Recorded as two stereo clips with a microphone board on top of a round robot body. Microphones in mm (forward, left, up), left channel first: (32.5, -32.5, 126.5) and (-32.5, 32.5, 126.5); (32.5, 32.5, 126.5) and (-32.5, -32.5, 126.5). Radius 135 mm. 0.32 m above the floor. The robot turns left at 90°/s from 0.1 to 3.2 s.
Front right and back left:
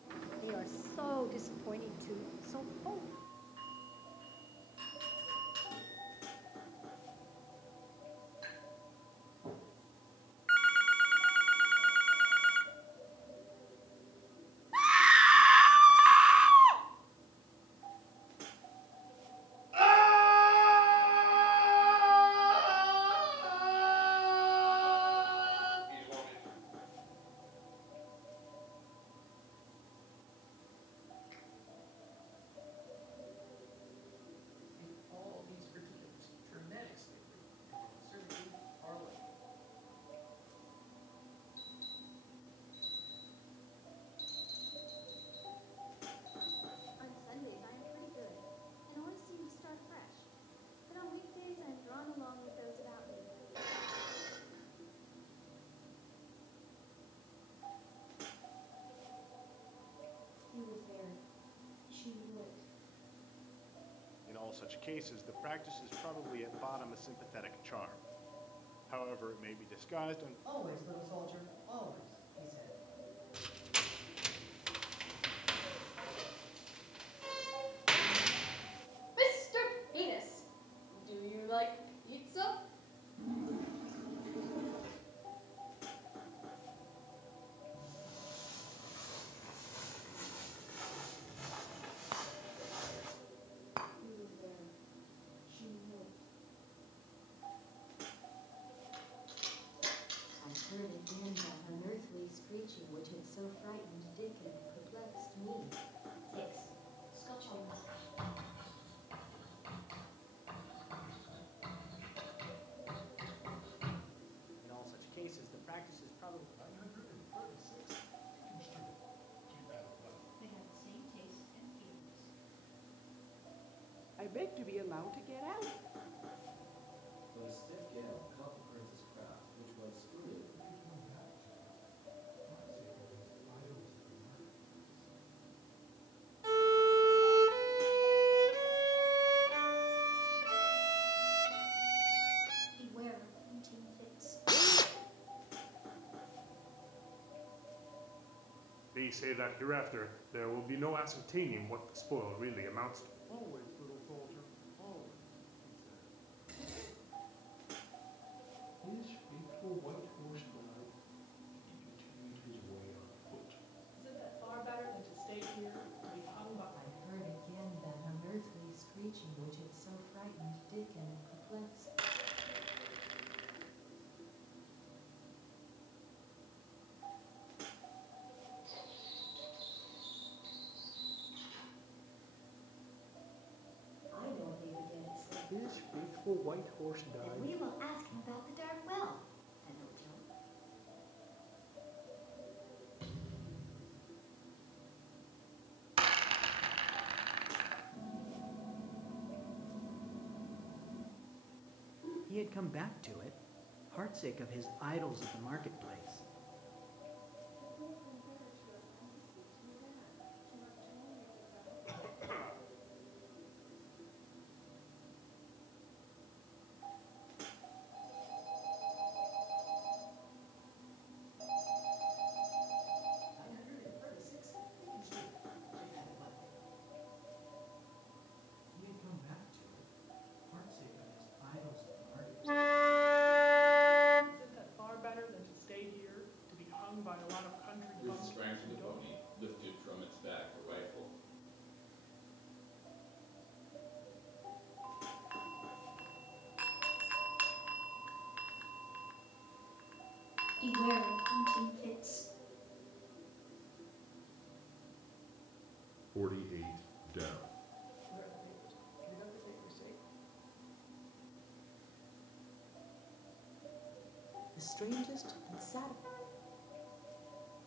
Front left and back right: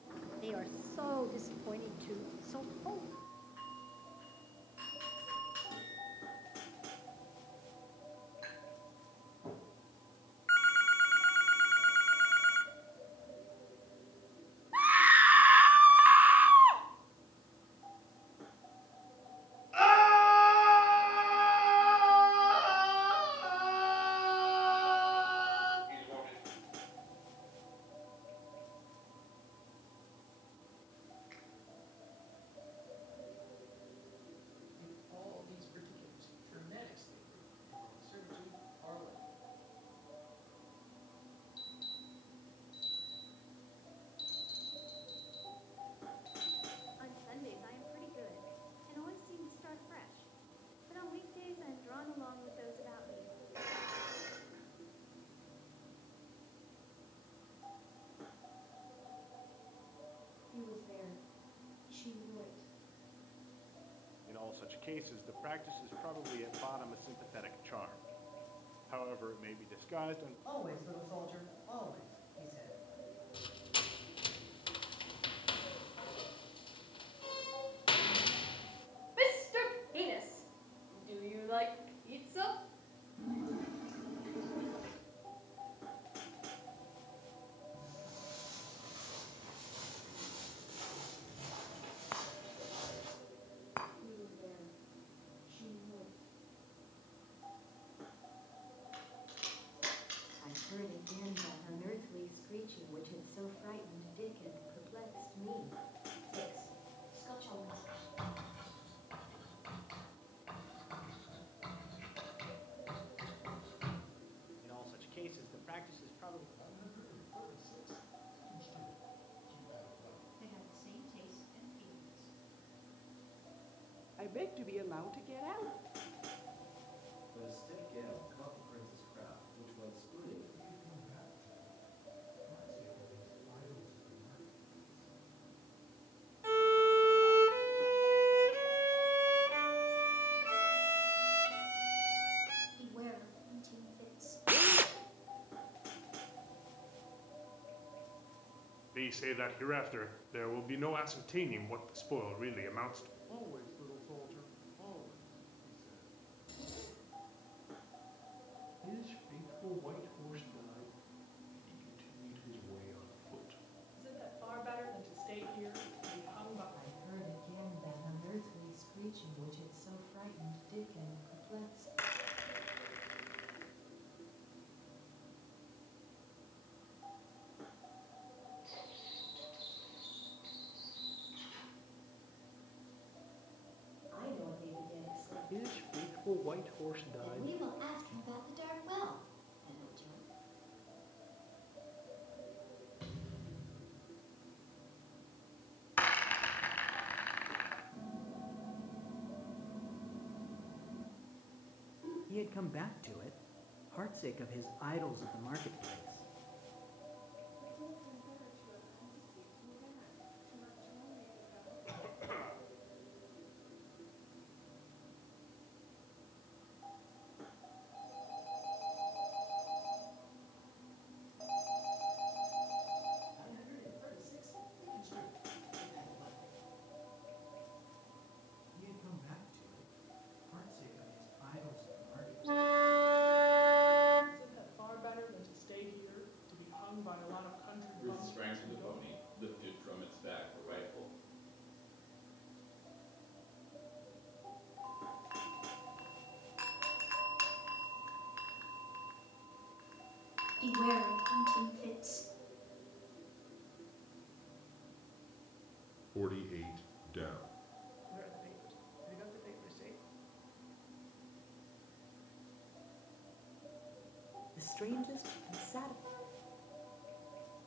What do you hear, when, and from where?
0.4 s a woman speaking: 50° right, 0.9 m; by 3.0 s 80° left, 0.9 m
3.1 s a doorbell: 165° left, 6 m; by 5.6 s 160° left, 6 m
5.7 s a guitar: straight ahead, 3.5 m
8.4 s tapping: 175° left, 6.5 m
10.5 s a phone ringing: 20° left, 0.8 m
14.7 s a scream: 165° right, 1.0 m
19.7 s a scream: 130° left, 5 m
25.9 s a man speaking: 150° left, 7 m
31.3 s a finger snap: 50° right, 3 m
34.8 s a man speaking: 170° right, 4 m
41.6 s a bell: 10° left, 3.5 m
47.0 s a woman speaking: 20° right, 1.6 m
53.5 s dishes clattering: 170° left, 1.0 m
60.5 s a woman speaking: 130° left, 5 m
64.3 s a man speaking: 110° right, 0.8 m
70.5 s a man speaking: 115° left, 3.5 m
73.3 s a squeak: 55° left, 0.5 m
79.2 s a shout: 75° right, 1.7 m
83.2 s a splash: 140° left, 3.5 m
87.7 s footsteps: 80° right, 3 m; by 93.1 s 155° right, 2.5 m
92.1 s a chime: 110° left, 1.2 m
94.0 s a woman speaking: 155° left, 3 m
98.9 s a crack: 155° left, 4.5 m
100.4 s a woman speaking: 20° right, 2 m
106.3 s a woman speaking: 25° right, 3.5 m
107.7 s writing: 140° left, 7.5 m
114.6 s a man speaking: 20° right, 1.3 m
116.6 s a man speaking: 55° left, 2.5 m
120.4 s a woman speaking: 55° right, 4.5 m
124.2 s a woman speaking: 175° left, 0.9 m
127.3 s a man speaking: 145° left, 5.5 m
130.5 s a man speaking: 170° left, 7.5 m
136.4 s a violin: 170° left, 0.8 m
142.8 s a woman speaking: 175° left, 1.7 m
144.5 s a drill: 70° right, 0.6 m
148.9 s a man speaking: 120° left, 1.0 m
153.3 s a man speaking: 15° right, 1.1 m
156.4 s a zipper: 60° left, 1.4 m
158.8 s a man speaking: 60° right, 2.5 m
164.0 s a woman speaking: 55° right, 2.5 m
166.8 s a woman speaking: straight behind, 2.5 m
172.0 s a rattle: 110° left, 0.5 m
178.6 s cutlery clinking: 145° left, 6 m
184.1 s a woman speaking: 150° left, 3 m
185.5 s a man speaking: 110° left, 1.1 m
187.2 s a woman speaking: 110° right, 2 m
193.0 s a thud: 140° left, 6.5 m
196.0 s a rattle: 115° left, 0.6 m
197.9 s typing on a keyboard: 70° right, 3 m
202.3 s a man speaking: 70° left, 0.9 m
207.6 s a woman speaking: 170° left, 6.5 m
211.8 s a cough: straight ahead, 1.7 m
217.9 s a phone ringing: 130° left, 3 m
223.4 s a man speaking: 175° right, 4 m
228.8 s a man speaking: 160° left, 4.5 m
232.4 s a flute: 125° right, 0.7 m
234.3 s a woman speaking: 20° left, 2 m
238.0 s a man speaking: 165° left, 6 m
244.8 s a doorbell: 170° right, 1.6 m
250.6 s a woman speaking: 50° right, 4.5 m
256.1 s a man speaking: 120° left, 1.3 m
258.1 s a man speaking: 60° right, 1.9 m
264.6 s a woman speaking: 15° right, 1.3 m
266.0 s a flute: 120° right, 1.3 m